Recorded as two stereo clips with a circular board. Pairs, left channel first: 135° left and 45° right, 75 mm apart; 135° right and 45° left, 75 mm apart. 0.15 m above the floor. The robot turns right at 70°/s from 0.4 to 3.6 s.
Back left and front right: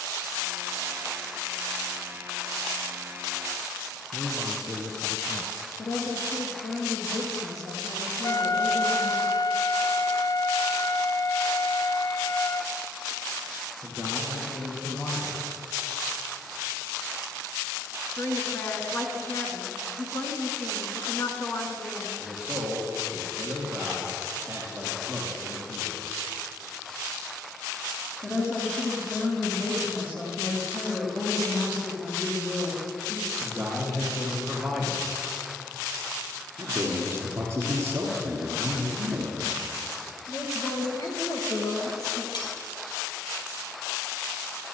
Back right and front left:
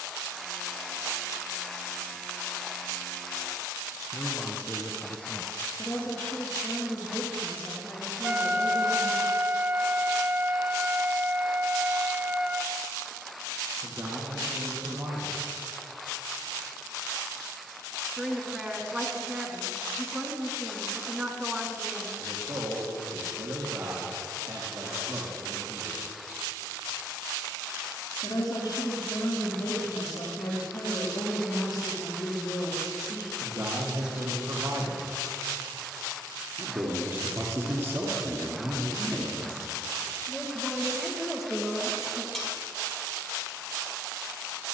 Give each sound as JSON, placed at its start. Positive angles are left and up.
{"t": 4.1, "sound": "a man speaking", "azimuth_deg": -115, "distance_m": 1.1}
{"t": 5.8, "sound": "a woman speaking", "azimuth_deg": 155, "distance_m": 4.5}
{"t": 8.2, "sound": "a flute", "azimuth_deg": 105, "distance_m": 0.5}
{"t": 13.8, "sound": "a man speaking", "azimuth_deg": 75, "distance_m": 3.5}
{"t": 18.2, "sound": "a woman speaking", "azimuth_deg": 115, "distance_m": 1.9}
{"t": 22.2, "sound": "a man speaking", "azimuth_deg": 25, "distance_m": 4.5}
{"t": 28.2, "sound": "a woman speaking", "azimuth_deg": -160, "distance_m": 4.5}
{"t": 33.4, "sound": "a man speaking", "azimuth_deg": 45, "distance_m": 4.0}
{"t": 36.6, "sound": "a man speaking", "azimuth_deg": 0, "distance_m": 2.5}
{"t": 40.3, "sound": "a woman speaking", "azimuth_deg": 130, "distance_m": 3.5}
{"t": 42.3, "sound": "cutlery clinking", "azimuth_deg": 140, "distance_m": 3.0}